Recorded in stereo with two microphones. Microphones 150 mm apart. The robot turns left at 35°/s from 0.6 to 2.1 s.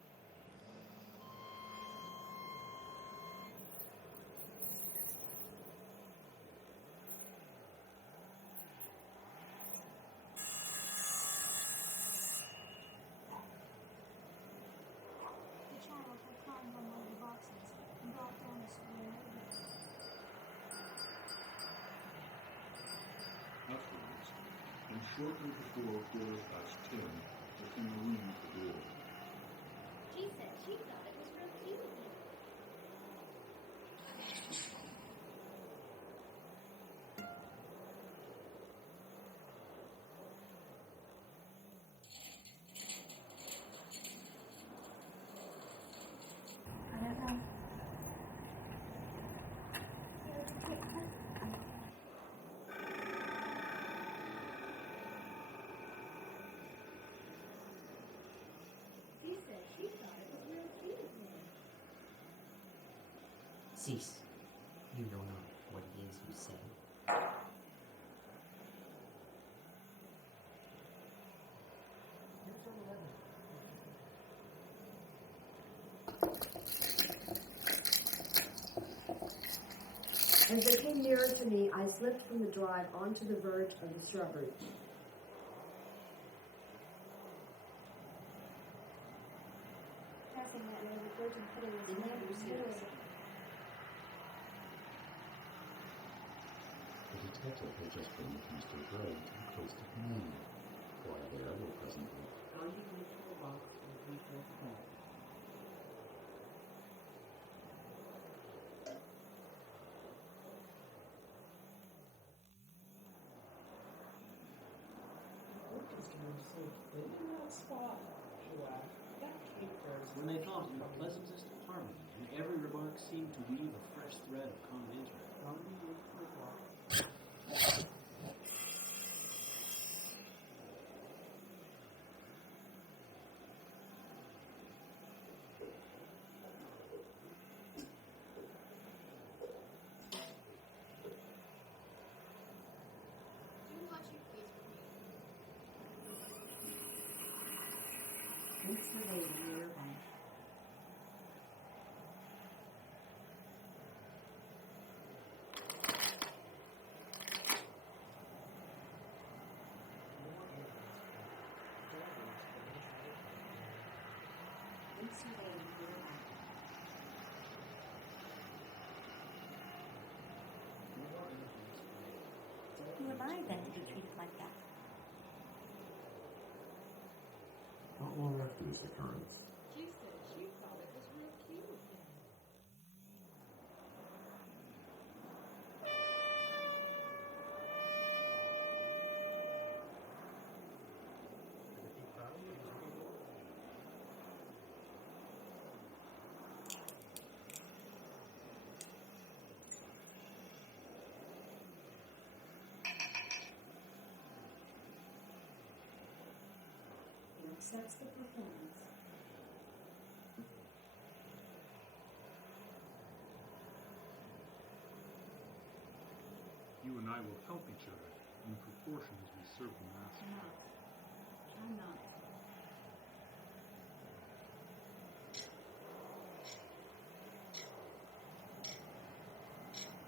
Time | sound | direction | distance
1.2 | a violin | 30° left | 3 m
3.6 | keys jangling | 10° right (ahead or behind) | 0.8 m
10.4 | sawing | 15° right (ahead or behind) | 1.2 m
13.3 | a whoosh | 55° left (ahead or behind) | 3 m
15.7 | a woman speaking | 5° left (ahead or behind) | 2 m
19.5 | a bell | 15° left (ahead or behind) | 2.5 m
23.7 | a man speaking | 45° left (ahead or behind) | 2 m
30.1 | a woman speaking | 55° left (ahead or behind) | 3 m
34.0 | a sneeze | 35° left (ahead or behind) | 2 m
37.2 | a guitar | 20° right (ahead or behind) | 1.0 m
42.0 | a rattle | 40° left (ahead or behind) | 1.5 m
46.7 | a child speaking | 15° right (ahead or behind) | 0.6 m
52.7 | dishes clattering | centre (ahead or behind) | 1.5 m
59.2 | a woman speaking | 15° right (ahead or behind) | 4.5 m
63.8 | a man speaking | centre (ahead or behind) | 3 m
67.1 | a clap | 10° right (ahead or behind) | 3.5 m
72.5 | a man speaking | 10° right (ahead or behind) | 1.3 m
76.1 | chewing | 25° left (ahead or behind) | 1.0 m
80.5 | a woman speaking | 10° left (ahead or behind) | 2.5 m
84.6 | an explosion | 40° left (ahead or behind) | 1.9 m
90.3 | a woman speaking | 10° left (ahead or behind) | 4 m
91.9 | a woman speaking | 45° left (ahead or behind) | 3 m
97.1 | a man speaking | 30° left (ahead or behind) | 2.0 m
102.5 | a woman speaking | 10° right (ahead or behind) | 2.5 m
108.9 | a cowbell | 20° left (ahead or behind) | 1.5 m
115.5 | a woman speaking | 40° left (ahead or behind) | 3.5 m
120.1 | a man speaking | centre (ahead or behind) | 1.6 m
125.4 | a woman speaking | 25° right (ahead or behind) | 4 m
126.9 | a zipper | 30° right (ahead or behind) | 0.6 m
128.4 | sawing | 55° left (ahead or behind) | 0.9 m
135.3 | a whoosh | 20° left (ahead or behind) | 5 m
140.1 | a snare drum | 25° left (ahead or behind) | 4 m
143.6 | a woman speaking | 5° right (ahead or behind) | 1.7 m
145.8 | a running tap | 10° left (ahead or behind) | 1.7 m
148.6 | a woman speaking | 15° right (ahead or behind) | 2.5 m
155.5 | crushing | 10° right (ahead or behind) | 1.5 m
160.2 | a man speaking | 45° left (ahead or behind) | 3.5 m
164.9 | a woman speaking | 20° left (ahead or behind) | 1.6 m
170.9 | a man speaking | 50° left (ahead or behind) | 2.5 m
173.0 | a woman speaking | 15° left (ahead or behind) | 1.0 m
178.0 | a man speaking | 15° left (ahead or behind) | 1.1 m
179.7 | a woman speaking | 40° left (ahead or behind) | 1.2 m
185.8 | a trumpet | 55° left (ahead or behind) | 1.1 m
191.8 | a man speaking | centre (ahead or behind) | 2.5 m
196.7 | a crack | centre (ahead or behind) | 1.3 m
199.6 | keys jangling | 10° left (ahead or behind) | 1.4 m
202.8 | tapping | 5° left (ahead or behind) | 3.5 m
207.4 | a woman speaking | 50° left (ahead or behind) | 2 m
210.4 | a guitar | 25° left (ahead or behind) | 1.4 m
216.8 | a man speaking | 10° right (ahead or behind) | 1.4 m
220.0 | a woman speaking | 15° right (ahead or behind) | 2.5 m
225.3 | ticking | 35° left (ahead or behind) | 3 m